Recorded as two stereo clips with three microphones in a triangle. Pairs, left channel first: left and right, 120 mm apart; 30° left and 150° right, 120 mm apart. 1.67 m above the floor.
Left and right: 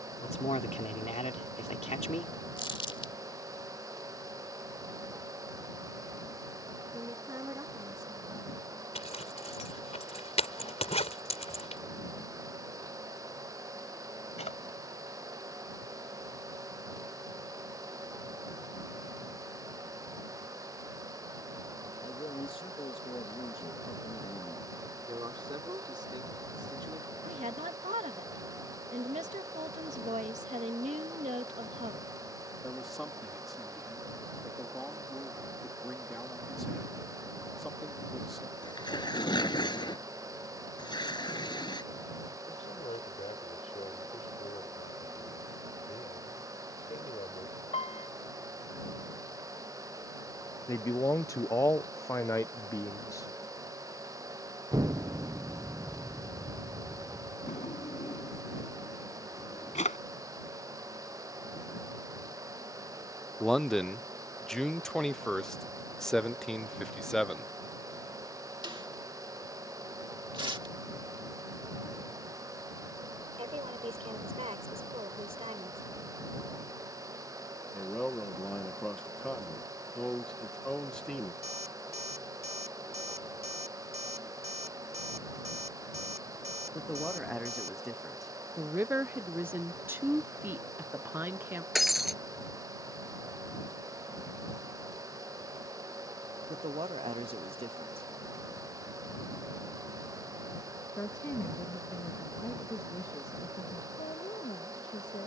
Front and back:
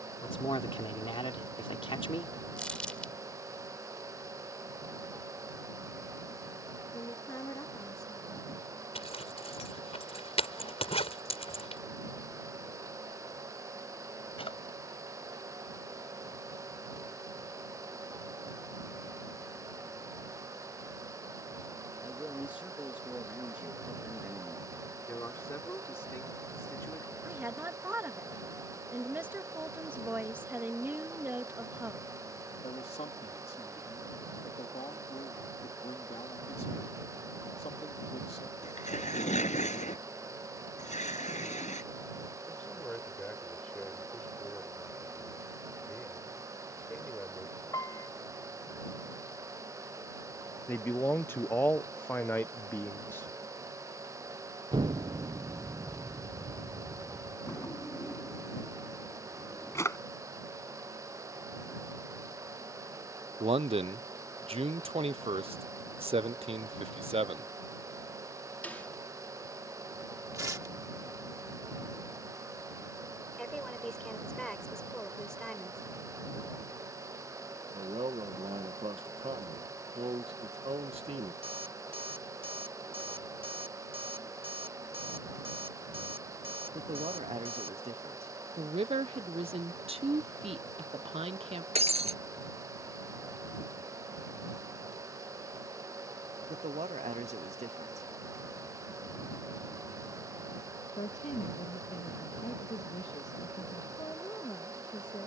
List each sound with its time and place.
0.2 s a man speaking: 70° left
2.6 s crumpling: 110° left
6.9 s a woman speaking: 30° right
8.9 s a zipper: 65° left
14.4 s a drawer: 70° left
22.0 s a man speaking: 130° left
25.1 s a man speaking: 40° right
27.2 s a woman speaking: 80° right
32.6 s a man speaking: straight ahead
38.6 s tearing paper: 40° left
42.5 s a man speaking: 110° left
47.7 s a piano: 85° left
50.7 s a man speaking: 75° left
54.7 s an explosion: 130° right
57.5 s a drawer: 95° left
63.4 s a man speaking: 175° left
68.6 s a snare drum: 45° right
70.3 s tearing paper: 100° right
73.4 s a woman speaking: 55° right
77.7 s a man speaking: 175° left
81.4 s an alarm clock: 110° right
86.8 s a man speaking: straight behind
88.6 s a woman speaking: 155° right
91.8 s breaking glass: straight behind
96.5 s a man speaking: 130° right
101.0 s a woman speaking: 25° left
104.0 s a woman speaking: 90° left